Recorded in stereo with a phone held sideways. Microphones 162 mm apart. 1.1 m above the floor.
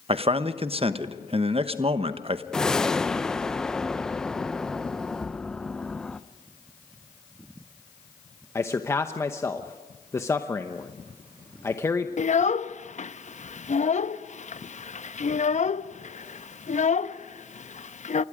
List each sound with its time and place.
0.1 s a man speaking: 40° right (ahead or behind), 1.0 m
2.5 s a whoosh: 5° left (ahead or behind), 0.5 m
8.6 s a man speaking: 15° left (ahead or behind), 0.9 m
12.2 s a child speaking: 50° left (ahead or behind), 0.6 m